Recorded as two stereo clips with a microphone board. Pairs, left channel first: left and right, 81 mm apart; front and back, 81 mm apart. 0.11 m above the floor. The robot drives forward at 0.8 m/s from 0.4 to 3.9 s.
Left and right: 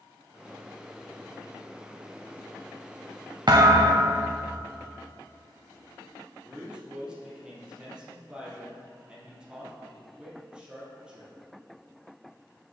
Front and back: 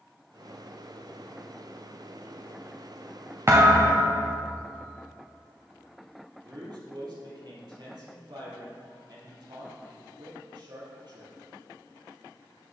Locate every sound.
3.5 s a thud: 125° right, 1.9 m; by 4.3 s 130° right, 2 m
6.4 s a man speaking: 165° right, 4 m